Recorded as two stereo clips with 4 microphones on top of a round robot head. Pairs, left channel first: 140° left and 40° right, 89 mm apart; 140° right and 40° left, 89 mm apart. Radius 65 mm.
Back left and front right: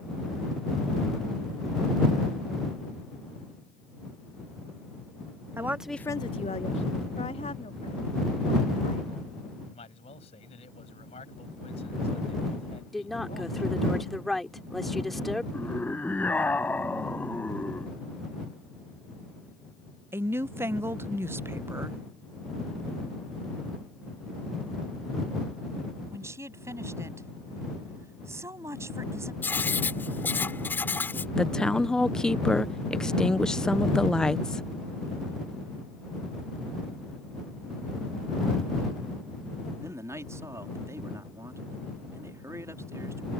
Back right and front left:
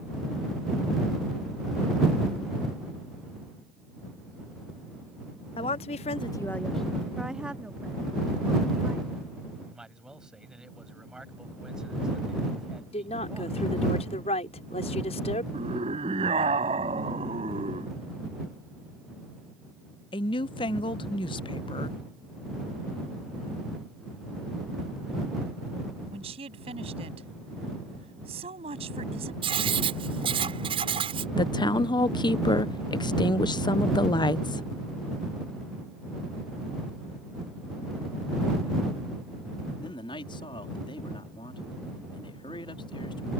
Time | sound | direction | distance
5.6 | a woman speaking | 110° right | ?
9.7 | a man speaking | 125° left | ?
12.9 | a woman speaking | 130° right | ?
15.5 | a scream | 65° left | ?
20.1 | a woman speaking | 105° right | ?
26.1 | a woman speaking | 20° left | ?
29.4 | writing | 70° left | ?
31.4 | a woman speaking | 140° right | ?
39.8 | a man speaking | 100° right | ?